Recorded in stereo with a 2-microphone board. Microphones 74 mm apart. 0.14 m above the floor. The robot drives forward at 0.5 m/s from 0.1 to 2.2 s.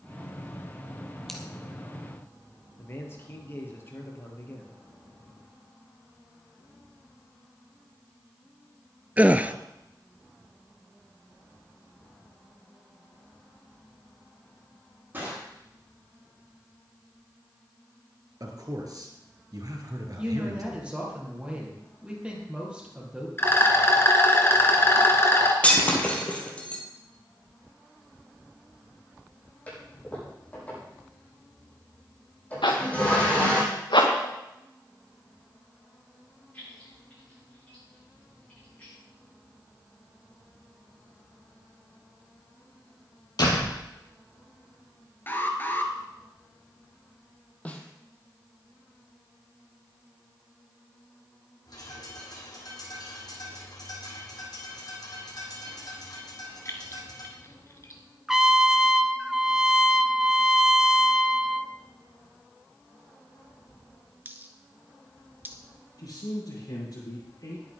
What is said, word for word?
The man's keen gaze is turned upon him again. Ugh. Of course. You have heard about You know, Harrington. that is often the way. We think most of those. She seemed to him to be eight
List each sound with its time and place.
1.3 s scissors: 5° left (ahead or behind), 2 m
2.8 s a man speaking: 35° left (ahead or behind), 3 m
9.2 s a gasp: 20° right (ahead or behind), 0.6 m
15.1 s crushing: 25° right (ahead or behind), 7.5 m
18.4 s a man speaking: 55° right (ahead or behind), 2.5 m
20.2 s a woman speaking: 15° right (ahead or behind), 4 m
23.4 s a rattle: 35° left (ahead or behind), 2 m
25.6 s breaking glass: 20° left (ahead or behind), 2.5 m
29.7 s a toilet flushing: 20° left (ahead or behind), 7.5 m
32.6 s a zipper: 85° left, 3 m
36.5 s keys jangling: 20° left (ahead or behind), 6.5 m
43.4 s a door slam: 70° left (ahead or behind), 3.5 m
45.3 s an alarm: 30° left (ahead or behind), 1.5 m
47.6 s a snare drum: 20° left (ahead or behind), 1.7 m
51.7 s a bird: 60° left (ahead or behind), 3.5 m
56.6 s keys jangling: 40° left (ahead or behind), 1.2 m
58.3 s a trumpet: 10° right (ahead or behind), 0.5 m
64.2 s a dropped coin: 25° right (ahead or behind), 1.1 m
66.0 s a man speaking: 55° left (ahead or behind), 4.5 m